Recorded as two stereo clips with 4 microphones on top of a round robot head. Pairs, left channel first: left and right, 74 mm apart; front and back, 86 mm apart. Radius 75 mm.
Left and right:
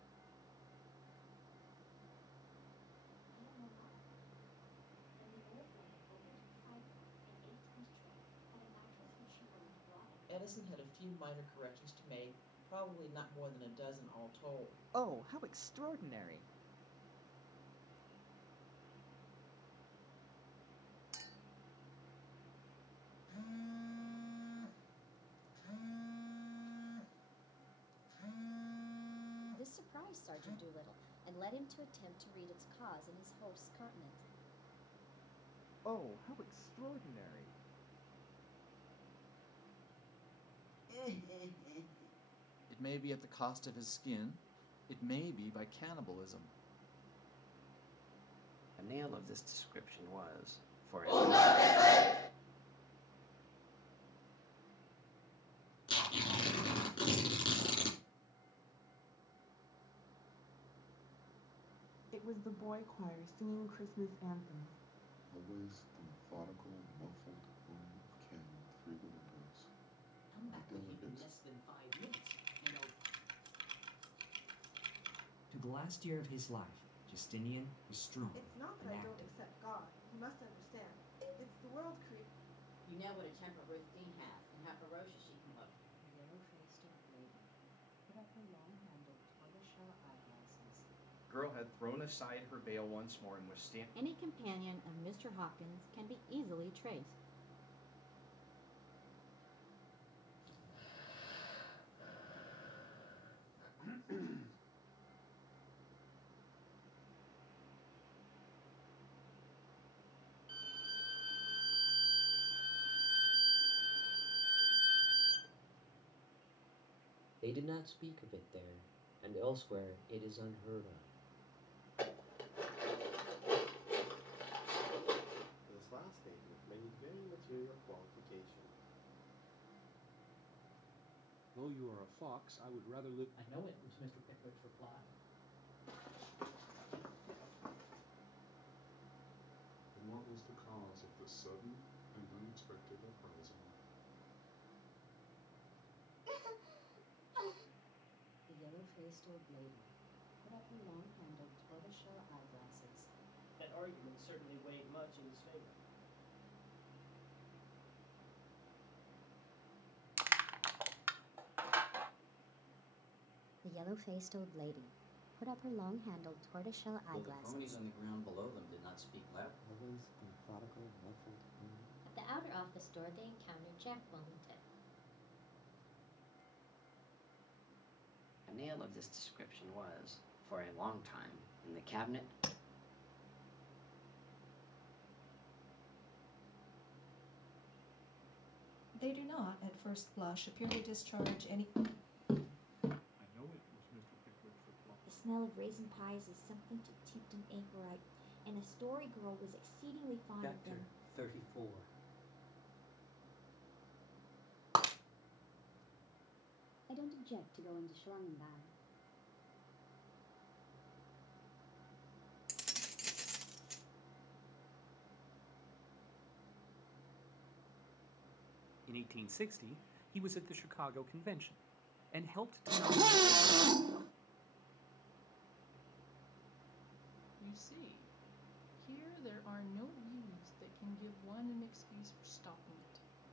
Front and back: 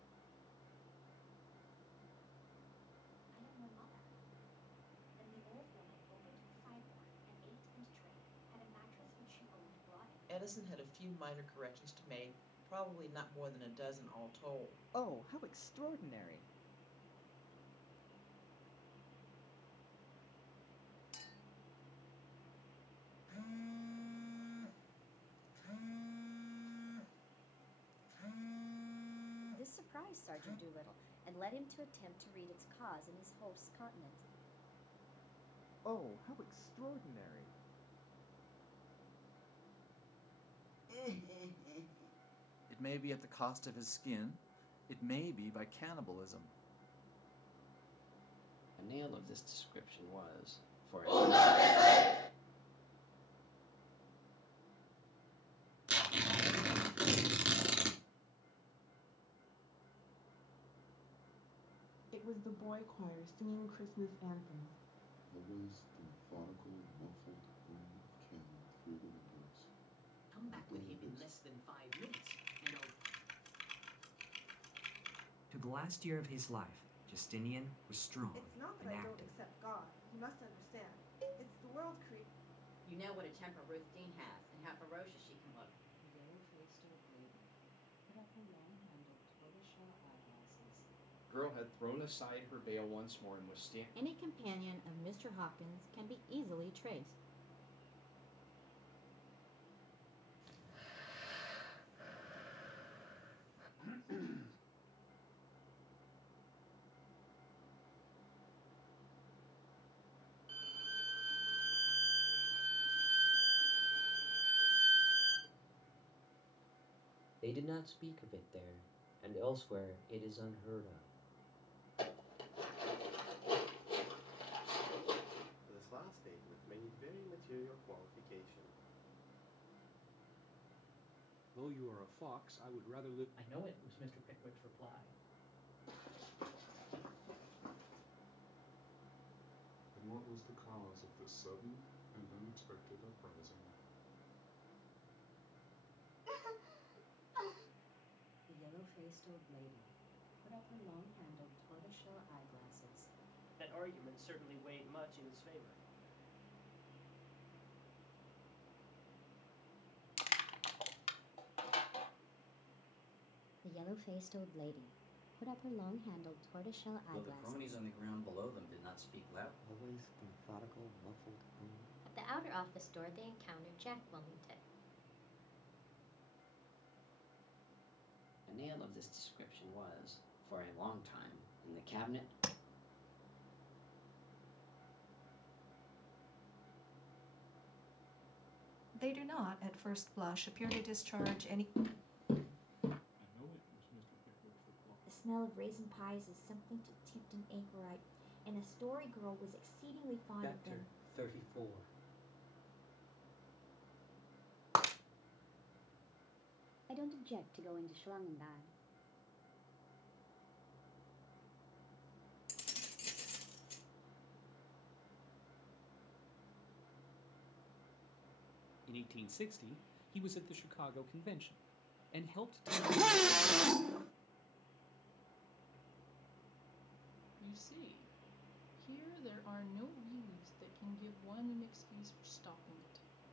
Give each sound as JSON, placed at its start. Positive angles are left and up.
{"t": 3.3, "sound": "a woman speaking", "azimuth_deg": 85, "distance_m": 4.0}
{"t": 10.3, "sound": "a woman speaking", "azimuth_deg": 90, "distance_m": 2.5}
{"t": 14.9, "sound": "a man speaking", "azimuth_deg": -55, "distance_m": 0.6}
{"t": 21.1, "sound": "a clink", "azimuth_deg": -45, "distance_m": 0.8}
{"t": 23.3, "sound": "a phone buzzing", "azimuth_deg": 60, "distance_m": 1.6}
{"t": 29.6, "sound": "a woman speaking", "azimuth_deg": 70, "distance_m": 1.1}
{"t": 35.9, "sound": "a man speaking", "azimuth_deg": 50, "distance_m": 0.7}
{"t": 40.9, "sound": "laughter", "azimuth_deg": 55, "distance_m": 2.5}
{"t": 42.7, "sound": "a man speaking", "azimuth_deg": 60, "distance_m": 0.9}
{"t": 48.8, "sound": "a man speaking", "azimuth_deg": -35, "distance_m": 1.0}
{"t": 51.0, "sound": "a shout", "azimuth_deg": 50, "distance_m": 1.3}
{"t": 55.9, "sound": "tearing paper", "azimuth_deg": 105, "distance_m": 2.5}
{"t": 62.1, "sound": "a woman speaking", "azimuth_deg": 40, "distance_m": 1.5}
{"t": 65.3, "sound": "a man speaking", "azimuth_deg": 0, "distance_m": 2.5}
{"t": 70.3, "sound": "a man speaking", "azimuth_deg": 95, "distance_m": 4.0}
{"t": 71.9, "sound": "typing on a keyboard", "azimuth_deg": -85, "distance_m": 1.4}
{"t": 75.5, "sound": "a man speaking", "azimuth_deg": 110, "distance_m": 1.8}
{"t": 78.3, "sound": "a woman speaking", "azimuth_deg": 60, "distance_m": 3.0}
{"t": 81.2, "sound": "a cowbell", "azimuth_deg": -80, "distance_m": 0.9}
{"t": 82.8, "sound": "a woman speaking", "azimuth_deg": 85, "distance_m": 2.5}
{"t": 86.0, "sound": "a woman speaking", "azimuth_deg": 20, "distance_m": 2.5}
{"t": 91.3, "sound": "a man speaking", "azimuth_deg": 30, "distance_m": 2.5}
{"t": 94.0, "sound": "a woman speaking", "azimuth_deg": -125, "distance_m": 0.5}
{"t": 100.4, "sound": "breathing", "azimuth_deg": 95, "distance_m": 2.0}
{"t": 103.8, "sound": "throat clearing", "azimuth_deg": 45, "distance_m": 2.0}
{"t": 110.5, "sound": "a violin", "azimuth_deg": -125, "distance_m": 1.0}
{"t": 117.4, "sound": "a man speaking", "azimuth_deg": -90, "distance_m": 1.2}
{"t": 122.0, "sound": "dishes clattering", "azimuth_deg": 25, "distance_m": 3.5}
{"t": 125.7, "sound": "a man speaking", "azimuth_deg": 65, "distance_m": 4.0}
{"t": 131.6, "sound": "a man speaking", "azimuth_deg": -95, "distance_m": 0.6}
{"t": 133.4, "sound": "a man speaking", "azimuth_deg": 80, "distance_m": 2.5}
{"t": 135.9, "sound": "running footsteps", "azimuth_deg": 25, "distance_m": 2.0}
{"t": 139.9, "sound": "a man speaking", "azimuth_deg": 65, "distance_m": 4.5}
{"t": 146.3, "sound": "a gasp", "azimuth_deg": -105, "distance_m": 1.4}
{"t": 148.5, "sound": "a woman speaking", "azimuth_deg": 65, "distance_m": 3.0}
{"t": 153.6, "sound": "a man speaking", "azimuth_deg": 90, "distance_m": 4.0}
{"t": 160.2, "sound": "crushing", "azimuth_deg": -30, "distance_m": 0.5}
{"t": 163.6, "sound": "a woman speaking", "azimuth_deg": -50, "distance_m": 0.8}
{"t": 167.1, "sound": "a man speaking", "azimuth_deg": 65, "distance_m": 4.5}
{"t": 169.6, "sound": "a man speaking", "azimuth_deg": 80, "distance_m": 1.1}
{"t": 172.1, "sound": "a woman speaking", "azimuth_deg": 80, "distance_m": 2.0}
{"t": 178.5, "sound": "a man speaking", "azimuth_deg": 10, "distance_m": 2.5}
{"t": 182.4, "sound": "tapping", "azimuth_deg": 125, "distance_m": 1.1}
{"t": 188.9, "sound": "a woman speaking", "azimuth_deg": 100, "distance_m": 1.9}
{"t": 190.6, "sound": "footsteps", "azimuth_deg": -20, "distance_m": 2.5}
{"t": 193.2, "sound": "a man speaking", "azimuth_deg": -30, "distance_m": 2.0}
{"t": 195.1, "sound": "a woman speaking", "azimuth_deg": -100, "distance_m": 0.8}
{"t": 200.4, "sound": "a man speaking", "azimuth_deg": 50, "distance_m": 3.5}
{"t": 204.8, "sound": "breaking glass", "azimuth_deg": -120, "distance_m": 0.6}
{"t": 206.9, "sound": "a woman speaking", "azimuth_deg": 105, "distance_m": 0.7}
{"t": 212.5, "sound": "keys jangling", "azimuth_deg": -5, "distance_m": 1.0}
{"t": 218.9, "sound": "a man speaking", "azimuth_deg": -30, "distance_m": 0.7}
{"t": 222.7, "sound": "a scream", "azimuth_deg": -95, "distance_m": 0.7}
{"t": 227.4, "sound": "a woman speaking", "azimuth_deg": 45, "distance_m": 1.5}